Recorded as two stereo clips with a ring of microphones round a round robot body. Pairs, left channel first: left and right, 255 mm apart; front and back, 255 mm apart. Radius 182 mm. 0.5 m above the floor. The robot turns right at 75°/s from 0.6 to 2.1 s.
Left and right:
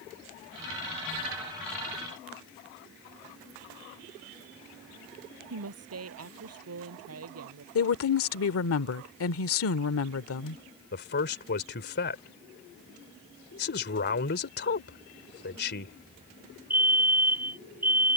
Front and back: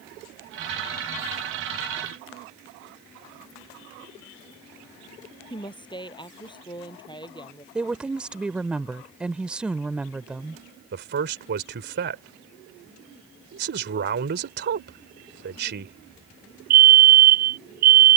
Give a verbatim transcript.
He must stay after school and try again. They were things to be remembered, and he soon remembered them. The first was to fat. "He's as round as a tub," said she.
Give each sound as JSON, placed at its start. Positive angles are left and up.
{"t": 5.5, "sound": "a woman speaking", "azimuth_deg": -70}
{"t": 7.8, "sound": "a woman speaking", "azimuth_deg": 95}
{"t": 10.9, "sound": "a man speaking", "azimuth_deg": 135}
{"t": 16.7, "sound": "a fire alarm", "azimuth_deg": -175}